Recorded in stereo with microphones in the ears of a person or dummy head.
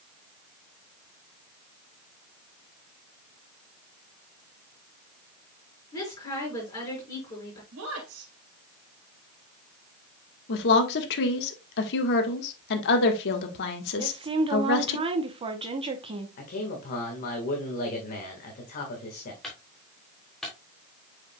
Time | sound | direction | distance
5.9 | a woman speaking | 25° left (ahead or behind) | 4.5 m
7.7 | a woman speaking | 80° right | 2.0 m
10.5 | a woman speaking | 65° left (ahead or behind) | 1.6 m
14.0 | a woman speaking | 30° right (ahead or behind) | 1.0 m
16.4 | a man speaking | 50° left (ahead or behind) | 1.8 m
19.4 | a clunk | 5° left (ahead or behind) | 3 m